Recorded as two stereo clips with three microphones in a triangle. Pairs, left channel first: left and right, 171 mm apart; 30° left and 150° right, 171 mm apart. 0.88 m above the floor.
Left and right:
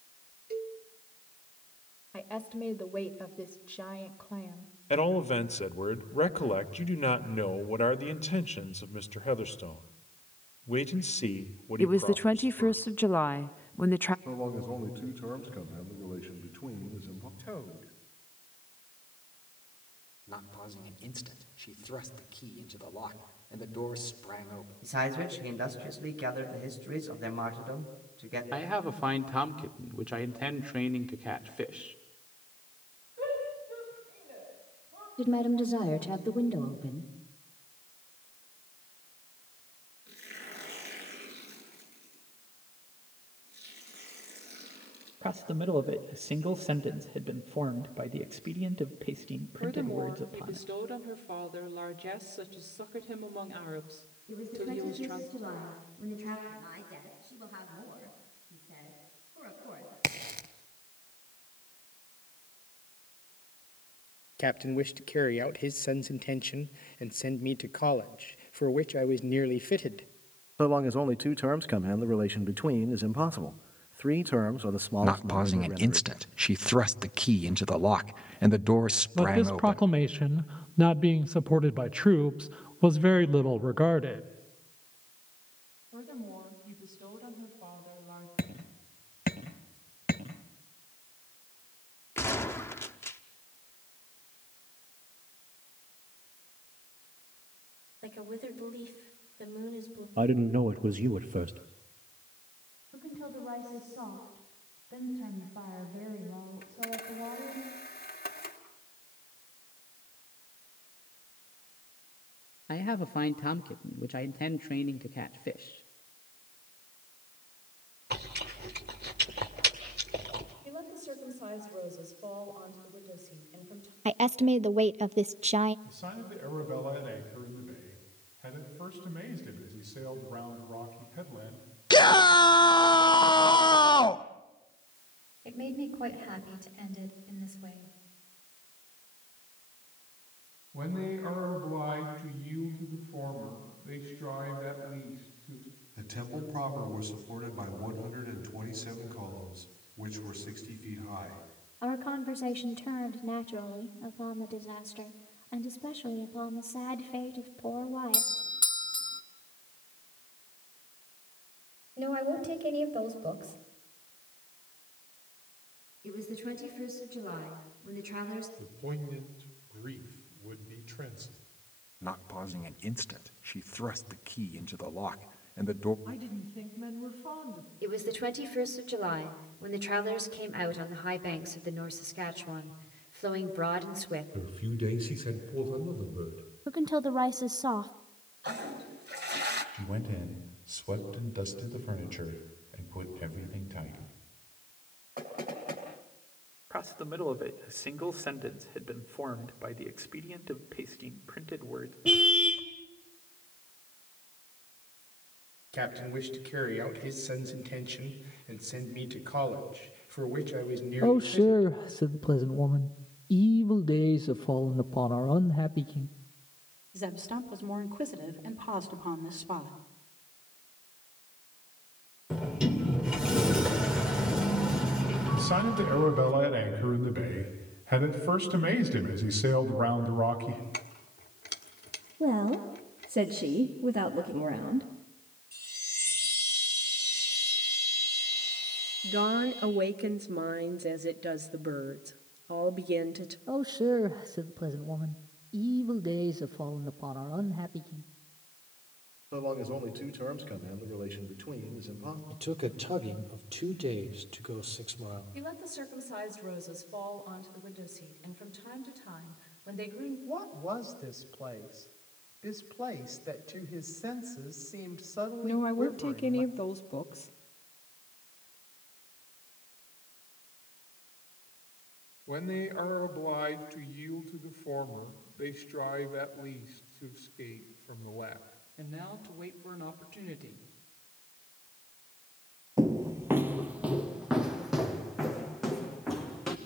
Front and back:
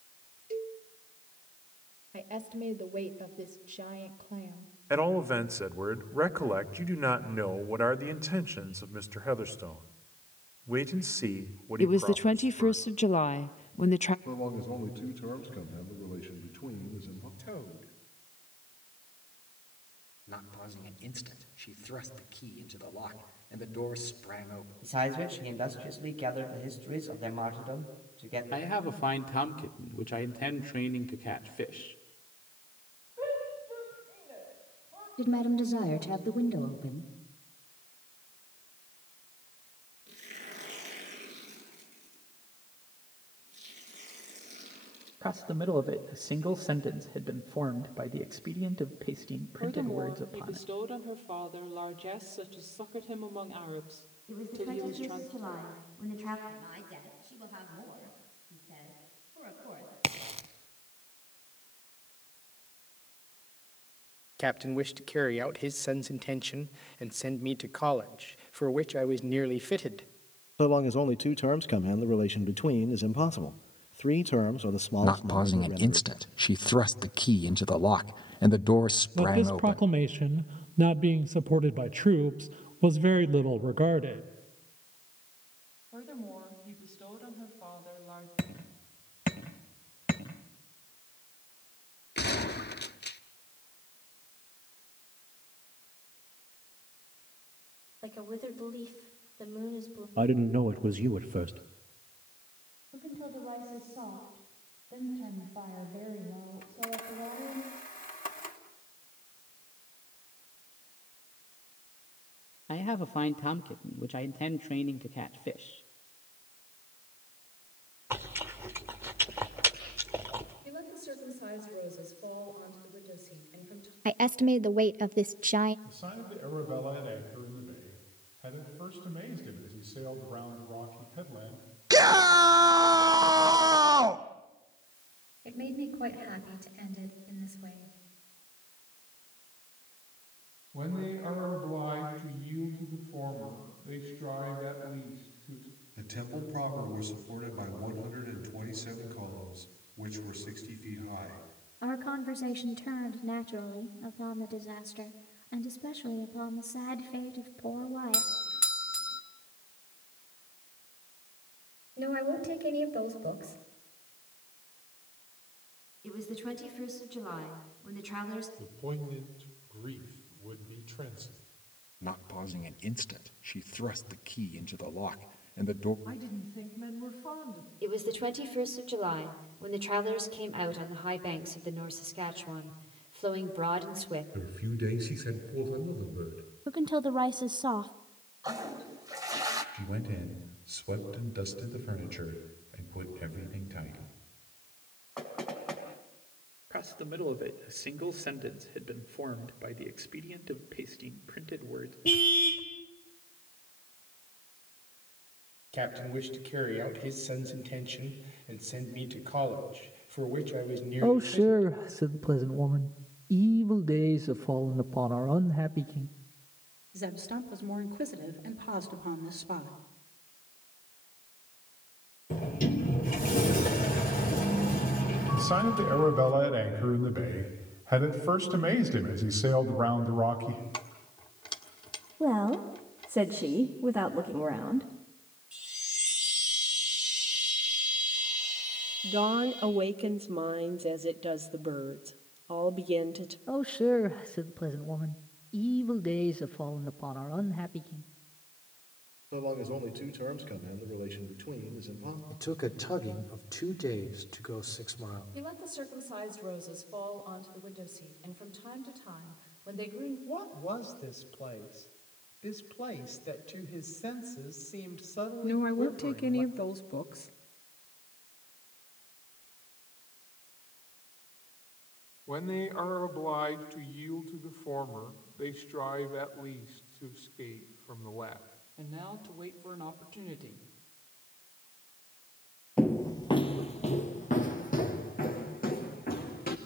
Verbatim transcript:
I estimated the weight of this giant clam. At all events, Edward, recollect you do not know what are the intentions of Mister Heatherstone. Wait and see what he promises. It was the twenty-first of July when the tri- So long as only two terms come in, the relation between is implied. Toad. Not pausing an instant, she thrust the key into the lock, and the door sprang open. Besides which, he industriously gathered the histories of their martyrdom together. I have a fine tom kitten, which I intend training to catch fish. Did Madame desire to have the window open? Across the middle of it, a single sentence had been formed by the expedient of pasting printed words upon it. He bestowed on her father largesse such as succoured him among Arabs. It was the twenty-first of July, when the traveler... My death, she will have more, he said. For of course... Captain wished to carry out his son's intention and send me to college, for which I was nearly fitted. So long as only two terms come in, the relation between is impossible. Three terms are the smallest. Not pausing an instant, she thrust the key into the lock, and the door sprang open. But this proclamation, not being supported by troops, was very little regarded. Furthermore, he bestowed on her father large... Like a withered leaf, the moon is blooming. I didn't know it was you at first. Cook until the rice is soft, then turn the fire very low, so that the water... I have a fine tom kitten, which I intend training to catch fish. He let the circumcised roses fall onto the window seat, and from time... I estimated the weight of this giant... The sight of the Arabella at anchor in the bay had at first amazed him as he sailed round a rocky headland. It made me quite happy to end it in this way. When they are obliged to yield to the former, they strive at least to... The temple proper was supported by one hundred twenty-seven columns, which were sixty feet high. Our conversation turned, naturally, upon the disaster, and especially upon the sad fate of poor Wyatt. No, I won't take any of those books. It was the twenty-first of July, when the travelers... The poignant grief would be transient. Not pausing an instant, she thrust the key into the lock, and the door... I didn't think men were fond of... It was the twenty-first of July, when the travelers came out on the high banks of the North Saskatchewan, flowing broad and swift. In a few days he sent forth another bird. Cook until the rice is soft. She went in, swept and dusted the furniture, and put everything tidy. Across the middle of it, a single sentence had been formed by the expedient of pasting printed words. Captain wished to carry out his son's intention and send me to college, for which I was nearly... Oh, sure, said the pleasant woman. Evil days have fallen upon our unhappy king. Zeb Stump was more inquisitive and paused upon this spot. The sign of the Arabella at anchor in the bay had at first amazed him as he sailed round the rocky... Well, said she, without looking round. Dawn awakens minds as it does the birds. All began to... T- oh, sure, said the pleasant woman. Evil days have fallen upon our unhappy king. So long as only two terms come in, the relation between is impossible. It took a tugging of two days to go six miles. He let the circumcised roses fall onto the window seat, and from time to time, when they grew... What was this place? This place that to his senses seemed suddenly... No, I won't take any of those books. When they are obliged to yield to the former, they strive at least to escape from the latter. And now to wait for an opportunity.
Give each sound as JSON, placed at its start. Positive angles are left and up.
{"t": 0.5, "sound": "a cowbell", "azimuth_deg": -115, "distance_m": 1.7}
{"t": 2.1, "sound": "a woman speaking", "azimuth_deg": -175, "distance_m": 1.6}
{"t": 4.9, "sound": "a man speaking", "azimuth_deg": 140, "distance_m": 1.2}
{"t": 11.8, "sound": "a woman speaking", "azimuth_deg": 20, "distance_m": 0.5}
{"t": 14.2, "sound": "a man speaking", "azimuth_deg": -5, "distance_m": 4.5}
{"t": 17.4, "sound": "a man speaking", "azimuth_deg": 10, "distance_m": 3.0}
{"t": 20.3, "sound": "a man speaking", "azimuth_deg": 25, "distance_m": 3.0}
{"t": 24.8, "sound": "a man speaking", "azimuth_deg": -95, "distance_m": 4.5}
{"t": 28.5, "sound": "a man speaking", "azimuth_deg": -5, "distance_m": 2.0}
{"t": 33.2, "sound": "a shout", "azimuth_deg": -75, "distance_m": 7.0}
{"t": 35.2, "sound": "a woman speaking", "azimuth_deg": 10, "distance_m": 3.0}
{"t": 40.1, "sound": "tearing paper", "azimuth_deg": -105, "distance_m": 8.5}
{"t": 45.2, "sound": "a man speaking", "azimuth_deg": -100, "distance_m": 1.1}
{"t": 49.6, "sound": "a woman speaking", "azimuth_deg": -95, "distance_m": 2.0}
{"t": 54.3, "sound": "a woman speaking", "azimuth_deg": -65, "distance_m": 6.5}
{"t": 56.5, "sound": "a woman speaking", "azimuth_deg": -105, "distance_m": 6.5}
{"t": 60.0, "sound": "a crack", "azimuth_deg": -105, "distance_m": 1.3}
{"t": 64.4, "sound": "a man speaking", "azimuth_deg": 120, "distance_m": 0.6}
{"t": 70.6, "sound": "a man speaking", "azimuth_deg": -15, "distance_m": 0.6}
{"t": 75.0, "sound": "a man speaking", "azimuth_deg": -10, "distance_m": 0.5}
{"t": 79.2, "sound": "a man speaking", "azimuth_deg": -175, "distance_m": 0.6}
{"t": 85.9, "sound": "a woman speaking", "azimuth_deg": -55, "distance_m": 6.5}
{"t": 88.4, "sound": "hammering", "azimuth_deg": 65, "distance_m": 1.7}
{"t": 92.2, "sound": "a gunshot", "azimuth_deg": 15, "distance_m": 0.8}
{"t": 98.0, "sound": "a woman speaking", "azimuth_deg": -80, "distance_m": 4.0}
{"t": 100.2, "sound": "a man speaking", "azimuth_deg": -120, "distance_m": 0.8}
{"t": 102.9, "sound": "a woman speaking", "azimuth_deg": -95, "distance_m": 4.5}
{"t": 106.6, "sound": "a camera shutter", "azimuth_deg": 65, "distance_m": 2.5}
{"t": 112.7, "sound": "a man speaking", "azimuth_deg": 70, "distance_m": 0.7}
{"t": 118.1, "sound": "chewing", "azimuth_deg": -75, "distance_m": 1.8}
{"t": 120.6, "sound": "a woman speaking", "azimuth_deg": -135, "distance_m": 4.0}
{"t": 124.0, "sound": "a woman speaking", "azimuth_deg": -130, "distance_m": 0.6}
{"t": 125.8, "sound": "a man speaking", "azimuth_deg": -95, "distance_m": 5.5}
{"t": 131.9, "sound": "a scream", "azimuth_deg": 150, "distance_m": 0.6}
{"t": 135.4, "sound": "a woman speaking", "azimuth_deg": -125, "distance_m": 5.0}
{"t": 140.7, "sound": "a man speaking", "azimuth_deg": -95, "distance_m": 6.0}
{"t": 146.0, "sound": "a man speaking", "azimuth_deg": -120, "distance_m": 6.5}
{"t": 151.8, "sound": "a woman speaking", "azimuth_deg": 15, "distance_m": 2.5}
{"t": 158.1, "sound": "a doorbell", "azimuth_deg": 125, "distance_m": 1.2}
{"t": 162.0, "sound": "a woman speaking", "azimuth_deg": -135, "distance_m": 5.0}
{"t": 166.0, "sound": "a woman speaking", "azimuth_deg": -60, "distance_m": 8.0}
{"t": 168.6, "sound": "a man speaking", "azimuth_deg": -95, "distance_m": 3.5}
{"t": 172.0, "sound": "a man speaking", "azimuth_deg": 15, "distance_m": 1.1}
{"t": 176.1, "sound": "a woman speaking", "azimuth_deg": -35, "distance_m": 6.0}
{"t": 177.8, "sound": "a woman speaking", "azimuth_deg": -95, "distance_m": 3.0}
{"t": 184.3, "sound": "a man speaking", "azimuth_deg": -140, "distance_m": 4.5}
{"t": 186.7, "sound": "a woman speaking", "azimuth_deg": -125, "distance_m": 0.8}
{"t": 188.4, "sound": "a toilet flushing", "azimuth_deg": -80, "distance_m": 2.0}
{"t": 189.7, "sound": "a man speaking", "azimuth_deg": -130, "distance_m": 4.5}
{"t": 195.2, "sound": "knocking", "azimuth_deg": -55, "distance_m": 5.0}
{"t": 196.7, "sound": "a man speaking", "azimuth_deg": -165, "distance_m": 1.6}
{"t": 202.1, "sound": "a car horn", "azimuth_deg": -5, "distance_m": 2.0}
{"t": 205.7, "sound": "a man speaking", "azimuth_deg": -100, "distance_m": 4.5}
{"t": 211.0, "sound": "a man speaking", "azimuth_deg": 145, "distance_m": 0.6}
{"t": 216.9, "sound": "a woman speaking", "azimuth_deg": -130, "distance_m": 2.5}
{"t": 222.3, "sound": "a sliding door", "azimuth_deg": -5, "distance_m": 3.5}
{"t": 225.3, "sound": "a man speaking", "azimuth_deg": -80, "distance_m": 4.5}
{"t": 230.7, "sound": "keys jangling", "azimuth_deg": 90, "distance_m": 1.6}
{"t": 232.2, "sound": "a woman speaking", "azimuth_deg": -75, "distance_m": 1.7}
{"t": 235.5, "sound": "a chime", "azimuth_deg": -65, "distance_m": 9.5}
{"t": 239.0, "sound": "a woman speaking", "azimuth_deg": -95, "distance_m": 1.1}
{"t": 243.5, "sound": "a man speaking", "azimuth_deg": -50, "distance_m": 0.8}
{"t": 249.3, "sound": "a man speaking", "azimuth_deg": -120, "distance_m": 3.5}
{"t": 252.3, "sound": "a man speaking", "azimuth_deg": -40, "distance_m": 3.0}
{"t": 255.3, "sound": "a woman speaking", "azimuth_deg": -85, "distance_m": 5.0}
{"t": 260.3, "sound": "a woman speaking", "azimuth_deg": -20, "distance_m": 4.0}
{"t": 265.4, "sound": "a woman speaking", "azimuth_deg": 40, "distance_m": 1.4}
{"t": 272.3, "sound": "a man speaking", "azimuth_deg": 85, "distance_m": 2.0}
{"t": 278.8, "sound": "a woman speaking", "azimuth_deg": -90, "distance_m": 3.0}
{"t": 282.8, "sound": "footsteps", "azimuth_deg": -45, "distance_m": 0.9}